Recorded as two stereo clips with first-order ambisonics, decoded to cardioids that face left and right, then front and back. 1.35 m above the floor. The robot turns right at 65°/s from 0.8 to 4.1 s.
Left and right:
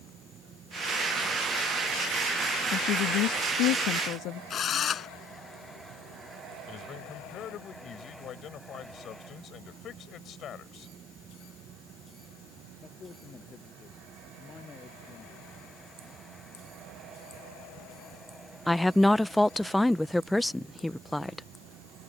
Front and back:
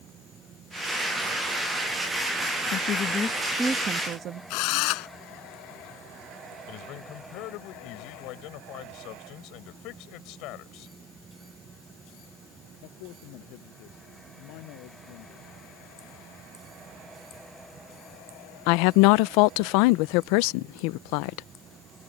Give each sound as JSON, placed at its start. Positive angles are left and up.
{"t": 2.7, "sound": "a woman speaking", "azimuth_deg": 40}
{"t": 4.5, "sound": "a drill", "azimuth_deg": 25}
{"t": 6.7, "sound": "a man speaking", "azimuth_deg": 35}
{"t": 12.8, "sound": "a man speaking", "azimuth_deg": 20}
{"t": 18.7, "sound": "a woman speaking", "azimuth_deg": 0}